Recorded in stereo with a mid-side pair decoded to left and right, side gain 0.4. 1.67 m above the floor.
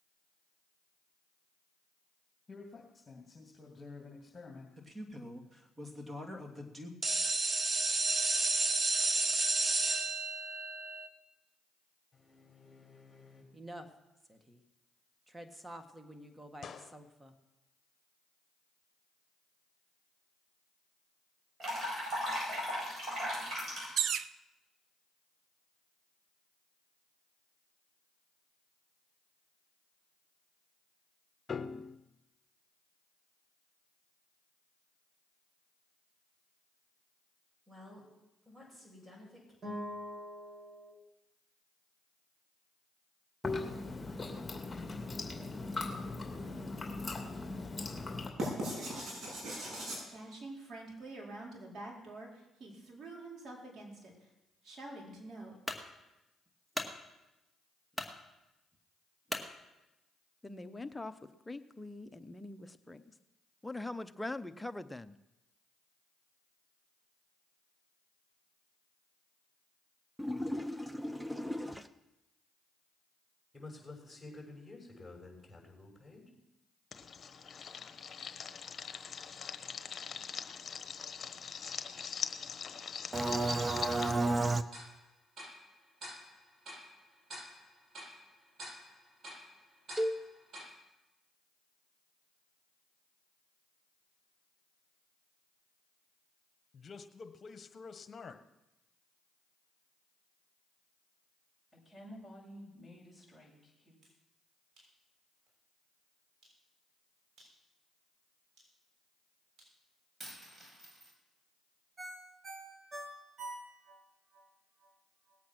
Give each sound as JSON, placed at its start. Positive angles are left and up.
{"t": 2.5, "sound": "a man speaking", "azimuth_deg": 25, "distance_m": 3.0}
{"t": 4.8, "sound": "a man speaking", "azimuth_deg": -30, "distance_m": 3.0}
{"t": 7.0, "sound": "a bell", "azimuth_deg": -40, "distance_m": 1.4}
{"t": 12.1, "sound": "a microwave", "azimuth_deg": 15, "distance_m": 5.5}
{"t": 13.5, "sound": "a woman speaking", "azimuth_deg": -20, "distance_m": 1.8}
{"t": 16.6, "sound": "a gunshot", "azimuth_deg": 50, "distance_m": 0.9}
{"t": 21.6, "sound": "dripping", "azimuth_deg": -45, "distance_m": 10.0}
{"t": 24.0, "sound": "a bird", "azimuth_deg": -70, "distance_m": 0.5}
{"t": 31.5, "sound": "a piano", "azimuth_deg": 35, "distance_m": 0.9}
{"t": 37.7, "sound": "a woman speaking", "azimuth_deg": -25, "distance_m": 8.0}
{"t": 39.6, "sound": "a guitar", "azimuth_deg": -50, "distance_m": 7.5}
{"t": 43.4, "sound": "chewing", "azimuth_deg": 15, "distance_m": 2.5}
{"t": 48.4, "sound": "writing", "azimuth_deg": -55, "distance_m": 7.5}
{"t": 50.1, "sound": "a woman speaking", "azimuth_deg": -55, "distance_m": 4.5}
{"t": 55.7, "sound": "a clunk", "azimuth_deg": -10, "distance_m": 1.9}
{"t": 60.4, "sound": "a woman speaking", "azimuth_deg": 15, "distance_m": 1.0}
{"t": 63.6, "sound": "a man speaking", "azimuth_deg": 5, "distance_m": 0.7}
{"t": 70.2, "sound": "a splash", "azimuth_deg": -10, "distance_m": 0.8}
{"t": 73.5, "sound": "a man speaking", "azimuth_deg": 0, "distance_m": 6.5}
{"t": 76.9, "sound": "frying", "azimuth_deg": 45, "distance_m": 1.2}
{"t": 83.1, "sound": "a bird", "azimuth_deg": -30, "distance_m": 0.7}
{"t": 84.7, "sound": "ticking", "azimuth_deg": -65, "distance_m": 9.0}
{"t": 90.0, "sound": "a cowbell", "azimuth_deg": 0, "distance_m": 0.9}
{"t": 96.7, "sound": "a man speaking", "azimuth_deg": 40, "distance_m": 1.5}
{"t": 101.7, "sound": "a woman speaking", "azimuth_deg": -15, "distance_m": 8.0}
{"t": 104.0, "sound": "a finger snap", "azimuth_deg": -65, "distance_m": 6.5}
{"t": 110.2, "sound": "a dropped coin", "azimuth_deg": -40, "distance_m": 4.5}
{"t": 112.0, "sound": "a ringtone", "azimuth_deg": -45, "distance_m": 3.0}